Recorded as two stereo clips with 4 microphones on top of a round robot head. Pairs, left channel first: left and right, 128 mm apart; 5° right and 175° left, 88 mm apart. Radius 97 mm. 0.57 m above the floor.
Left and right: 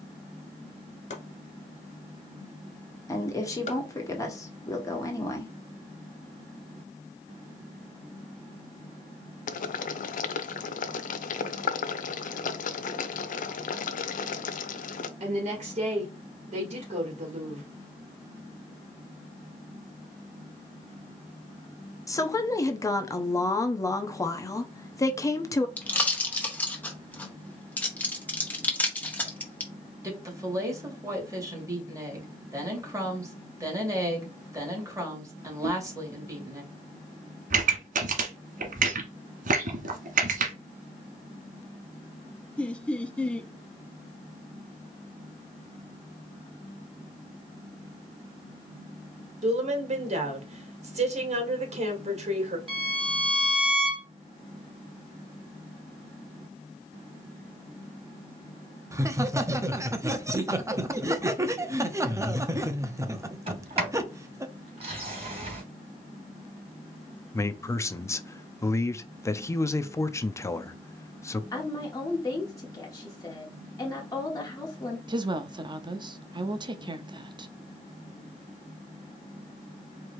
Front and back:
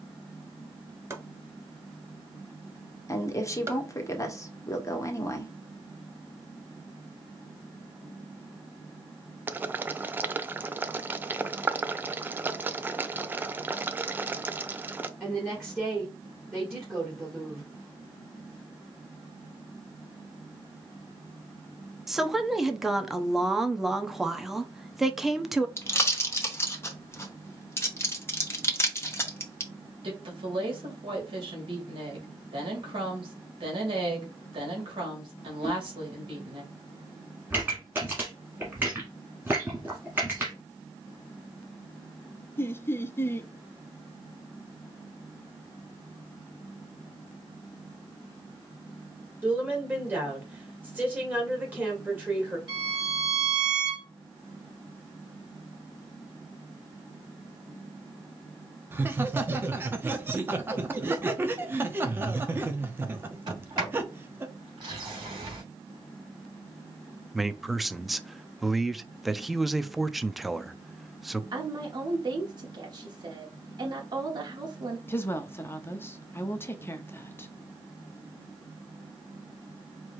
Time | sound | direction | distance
1.1 | chopping | 115° left | 1.5 m
3.1 | a woman speaking | 35° left | 1.5 m
9.5 | boiling | 105° left | 0.6 m
15.2 | a woman speaking | 115° right | 2 m
22.1 | a woman speaking | 95° left | 0.9 m
25.8 | a pop | 25° left | 1.4 m
30.0 | a woman speaking | 155° right | 2.5 m
35.6 | a whoosh | 85° right | 1.6 m
37.5 | a pop | 105° right | 1.2 m
42.6 | laughter | 20° left | 0.6 m
49.4 | a woman speaking | 110° right | 2.0 m
52.7 | a violin | 135° right | 3 m
58.9 | laughter | 135° right | 0.9 m
63.5 | a sliding door | 130° right | 3 m
67.3 | a man speaking | 90° left | 0.6 m
71.5 | a woman speaking | 150° left | 1.2 m
75.1 | a woman speaking | 55° right | 0.7 m